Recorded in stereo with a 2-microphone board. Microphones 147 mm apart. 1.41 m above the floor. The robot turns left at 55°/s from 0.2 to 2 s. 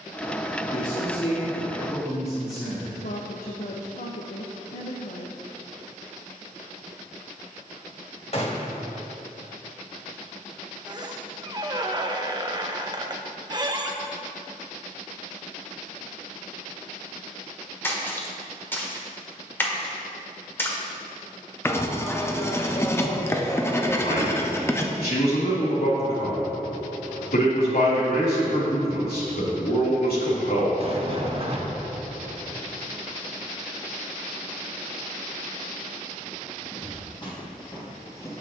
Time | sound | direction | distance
0.7 | a man speaking | 100° left | 3 m
3.0 | a woman speaking | 75° left (ahead or behind) | 0.9 m
8.3 | a gunshot | 45° left (ahead or behind) | 1.6 m
10.9 | a squeak | 30° right (ahead or behind) | 0.7 m
17.8 | a splash | 15° left (ahead or behind) | 1.4 m
21.6 | writing | 20° left (ahead or behind) | 0.8 m
23.9 | a man speaking | 80° left | 3 m
30.8 | a sliding door | 40° right (ahead or behind) | 1.1 m
36.7 | footsteps | 35° left (ahead or behind) | 3 m